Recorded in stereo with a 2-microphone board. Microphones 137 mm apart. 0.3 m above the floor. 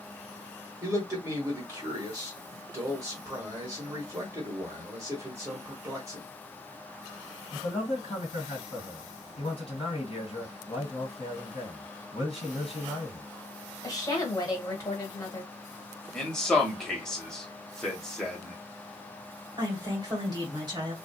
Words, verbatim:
He looked at me with a curious, dull surprise and reflected a while, as if in some perplexity. If another Connachar had for her, he wanted to marry Deirdre right off there and then. Will she, will she marry him? A sham wedding, retorted Mother. In some cases, said Sadden. I am thankful indeed, my child.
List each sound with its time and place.
0.8 s a man speaking: 25° right (ahead or behind), 1.3 m
7.5 s a man speaking: 50° left (ahead or behind), 2.0 m
13.8 s a woman speaking: 30° left (ahead or behind), 1.2 m
16.1 s a man speaking: 5° left (ahead or behind), 1.1 m
19.6 s a woman speaking: 30° right (ahead or behind), 1.4 m